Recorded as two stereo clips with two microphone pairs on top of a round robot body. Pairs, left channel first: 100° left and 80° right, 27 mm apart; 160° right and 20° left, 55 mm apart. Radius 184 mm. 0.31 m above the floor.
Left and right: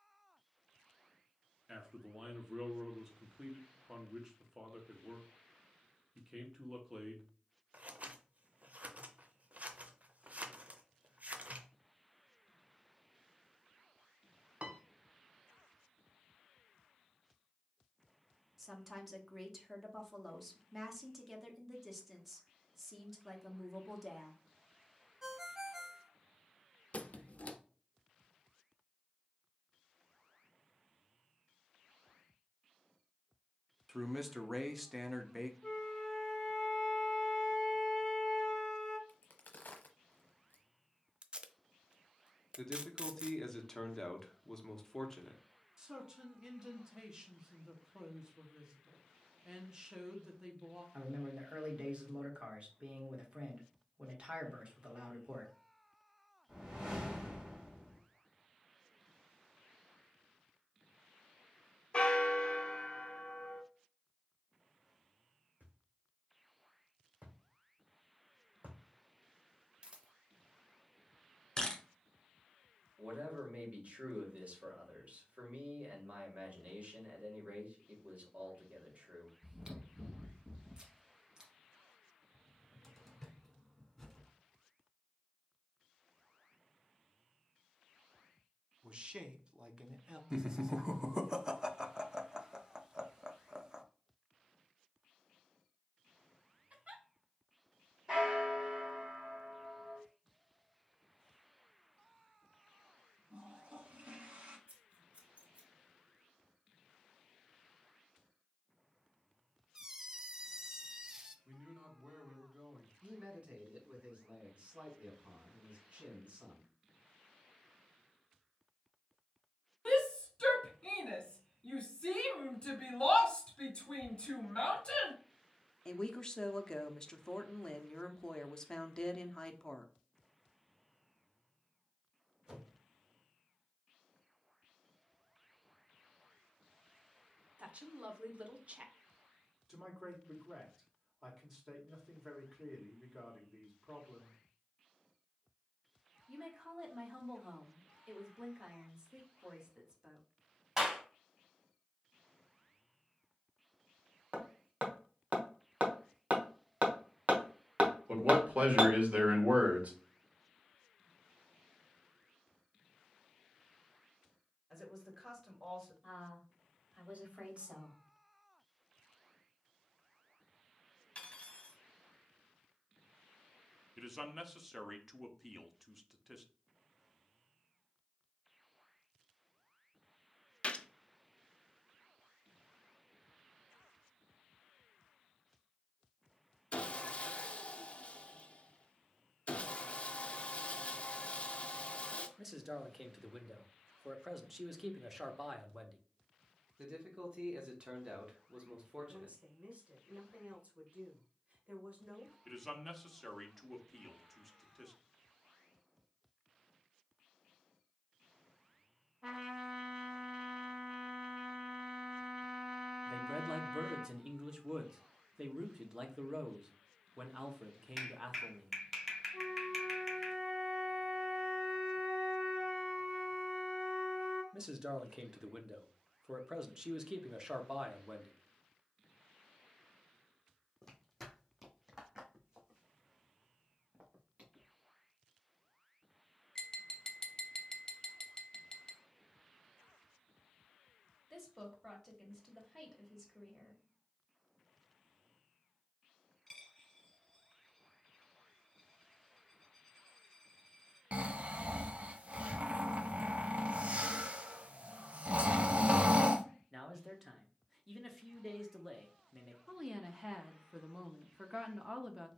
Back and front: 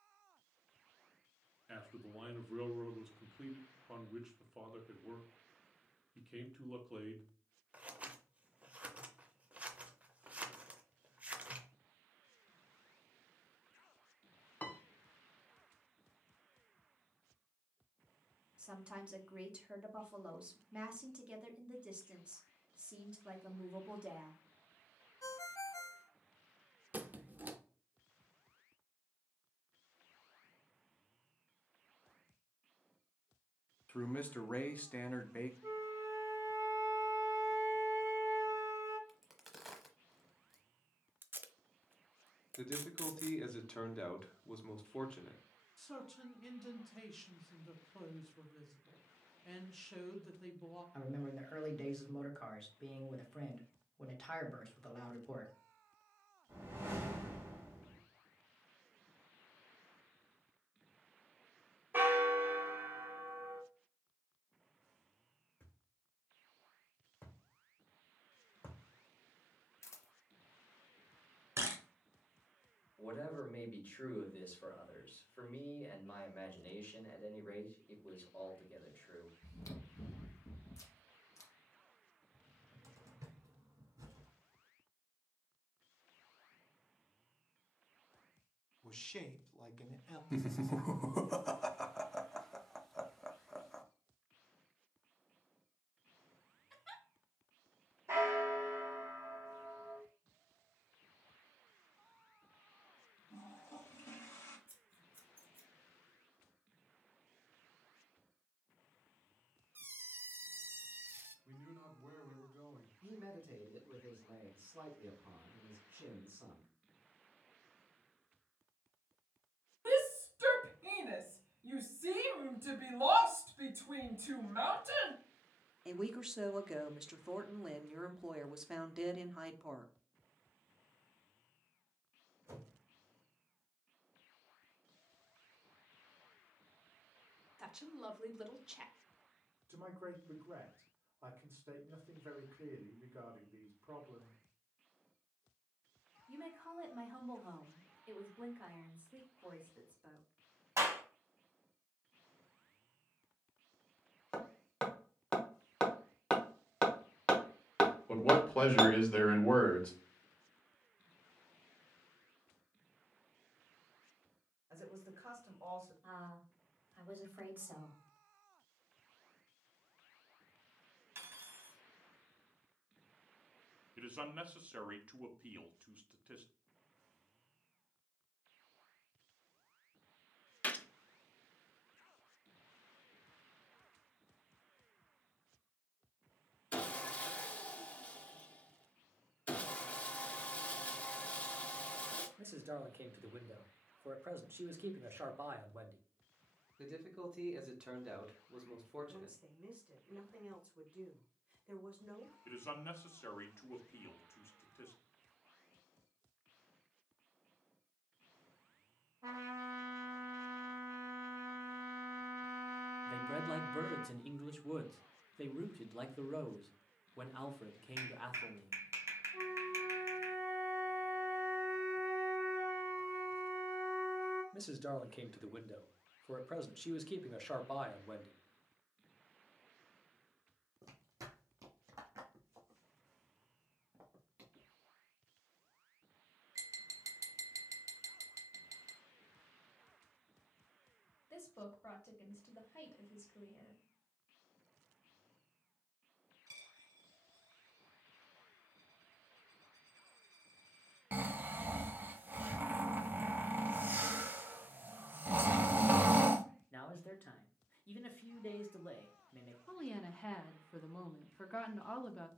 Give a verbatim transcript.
After the line of railroad was completed upon which the father had worked, he came to Laclede Sometimes a great herd of buffaloes, massing together in the distance, seemed like a movable dam. Through Mister Ray Stannard Baker. The difficulty, as it turned out, was most fortunate. Certain indentations in their clothes were visible, and showed that they belonged. I remember in the early days of motor cars, being with a friend, when a tire burst with a loud report. Whatever may be true of this for others, for me and my imagination, at any rate, it was altogether true. Was shaped like an L. We knew not where we were going. He meditated with his legs slightly upon and his chin sunk. Mister Penis, you seem to be lost between two mountains. A week or so ago, Mister Thornton Lynn, your employer, was found dead in Hyde Park. Such a lovely little chap. To my great regret, I can state nothing very clearly regarding these problems. You may call it my humble home. It was Blinkiron's sleek voice that spoke. But what pleasure is there in words? As it was the custom also. Ah, uh, I was afraid so. It is unnecessary to appeal to statistics. Missus Darling came to the window. For at present, she was keeping a sharp eye on Wendy. The difficulty, as it turned out, was most fortunate. Once they missed it, nothing else would do. There was no... It is unnecessary to appeal to statistics. They bred like birds in English woods. They rooted like the rose when Alfred came to Athelney. Missus Darling came to the window. For at present, she was keeping a sharp eye on Wendy. This book brought Dickens to the height of his career. Now is their time. Even a few days' delay may make... Pollyanna had, for the moment, forgotten all about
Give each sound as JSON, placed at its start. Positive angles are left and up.
{"t": 1.7, "sound": "a man speaking", "azimuth_deg": -50, "distance_m": 1.3}
{"t": 7.7, "sound": "scissors", "azimuth_deg": -45, "distance_m": 0.7}
{"t": 14.6, "sound": "a piano", "azimuth_deg": -105, "distance_m": 0.9}
{"t": 18.6, "sound": "a woman speaking", "azimuth_deg": -5, "distance_m": 1.5}
{"t": 25.2, "sound": "a ringtone", "azimuth_deg": -150, "distance_m": 0.5}
{"t": 26.9, "sound": "a squeak", "azimuth_deg": 70, "distance_m": 0.7}
{"t": 33.9, "sound": "a man speaking", "azimuth_deg": -160, "distance_m": 0.9}
{"t": 35.6, "sound": "a flute", "azimuth_deg": 35, "distance_m": 1.7}
{"t": 39.1, "sound": "a crack", "azimuth_deg": 105, "distance_m": 0.8}
{"t": 41.2, "sound": "tape being pulled", "azimuth_deg": -30, "distance_m": 0.7}
{"t": 42.6, "sound": "a man speaking", "azimuth_deg": 155, "distance_m": 1.2}
{"t": 45.8, "sound": "a man speaking", "azimuth_deg": -80, "distance_m": 1.2}
{"t": 50.9, "sound": "a man speaking", "azimuth_deg": -90, "distance_m": 1.8}
{"t": 56.5, "sound": "a whoosh", "azimuth_deg": -25, "distance_m": 3.0}
{"t": 61.9, "sound": "a bell", "azimuth_deg": 50, "distance_m": 1.1}
{"t": 65.6, "sound": "a thud", "azimuth_deg": -105, "distance_m": 2.0}
{"t": 69.8, "sound": "a camera shutter", "azimuth_deg": -130, "distance_m": 0.7}
{"t": 71.6, "sound": "a camera shutter", "azimuth_deg": 40, "distance_m": 1.7}
{"t": 73.0, "sound": "a man speaking", "azimuth_deg": -105, "distance_m": 1.9}
{"t": 79.4, "sound": "chewing", "azimuth_deg": -140, "distance_m": 0.8}
{"t": 82.3, "sound": "a cupboard door", "azimuth_deg": 15, "distance_m": 1.6}
{"t": 88.8, "sound": "a man speaking", "azimuth_deg": -90, "distance_m": 1.1}
{"t": 90.3, "sound": "laughter", "azimuth_deg": -80, "distance_m": 0.9}
{"t": 96.7, "sound": "a giggle", "azimuth_deg": -75, "distance_m": 1.5}
{"t": 98.1, "sound": "a bell", "azimuth_deg": -10, "distance_m": 2.5}
{"t": 103.3, "sound": "a toilet flushing", "azimuth_deg": -120, "distance_m": 1.3}
{"t": 104.7, "sound": "scissors", "azimuth_deg": -40, "distance_m": 2.5}
{"t": 109.8, "sound": "a squeak", "azimuth_deg": -15, "distance_m": 0.8}
{"t": 111.5, "sound": "a man speaking", "azimuth_deg": -40, "distance_m": 2.5}
{"t": 113.0, "sound": "a man speaking", "azimuth_deg": -35, "distance_m": 3.0}
{"t": 119.8, "sound": "a shout", "azimuth_deg": 45, "distance_m": 1.6}
{"t": 125.8, "sound": "a woman speaking", "azimuth_deg": 75, "distance_m": 0.9}
{"t": 132.5, "sound": "a whoosh", "azimuth_deg": -10, "distance_m": 2.5}
{"t": 137.6, "sound": "a woman speaking", "azimuth_deg": -55, "distance_m": 1.4}
{"t": 139.7, "sound": "a man speaking", "azimuth_deg": -10, "distance_m": 2.5}
{"t": 146.3, "sound": "a woman speaking", "azimuth_deg": -30, "distance_m": 1.9}
{"t": 150.8, "sound": "a clap", "azimuth_deg": -10, "distance_m": 2.5}
{"t": 154.3, "sound": "hammering", "azimuth_deg": -90, "distance_m": 1.4}
{"t": 158.1, "sound": "a man speaking", "azimuth_deg": -95, "distance_m": 1.9}
{"t": 164.7, "sound": "a woman speaking", "azimuth_deg": 0, "distance_m": 2.5}
{"t": 166.0, "sound": "a woman speaking", "azimuth_deg": -40, "distance_m": 3.0}
{"t": 171.2, "sound": "cutlery clinking", "azimuth_deg": 55, "distance_m": 1.1}
{"t": 174.0, "sound": "a man speaking", "azimuth_deg": -5, "distance_m": 1.0}
{"t": 180.6, "sound": "a gunshot", "azimuth_deg": 140, "distance_m": 0.6}
{"t": 186.7, "sound": "sawing", "azimuth_deg": 135, "distance_m": 0.7}
{"t": 192.4, "sound": "a man speaking", "azimuth_deg": 0, "distance_m": 1.2}
{"t": 196.8, "sound": "a man speaking", "azimuth_deg": -45, "distance_m": 1.4}
{"t": 199.1, "sound": "a woman speaking", "azimuth_deg": -45, "distance_m": 1.9}
{"t": 202.4, "sound": "a man speaking", "azimuth_deg": -170, "distance_m": 1.2}
{"t": 209.2, "sound": "a trumpet", "azimuth_deg": -5, "distance_m": 0.7}
{"t": 213.1, "sound": "a man speaking", "azimuth_deg": -80, "distance_m": 1.1}
{"t": 218.0, "sound": "a clap", "azimuth_deg": 5, "distance_m": 1.6}
{"t": 219.3, "sound": "a flute", "azimuth_deg": -35, "distance_m": 2.5}
{"t": 224.5, "sound": "a man speaking", "azimuth_deg": -80, "distance_m": 1.0}
{"t": 230.8, "sound": "footsteps", "azimuth_deg": 30, "distance_m": 1.0}
{"t": 236.6, "sound": "tapping", "azimuth_deg": 35, "distance_m": 0.6}
{"t": 241.3, "sound": "a woman speaking", "azimuth_deg": -160, "distance_m": 1.7}
{"t": 246.5, "sound": "a dropped coin", "azimuth_deg": 20, "distance_m": 2.5}
{"t": 251.1, "sound": "snoring", "azimuth_deg": -40, "distance_m": 0.6}
{"t": 256.7, "sound": "a man speaking", "azimuth_deg": -155, "distance_m": 1.0}
{"t": 259.7, "sound": "a woman speaking", "azimuth_deg": -110, "distance_m": 1.0}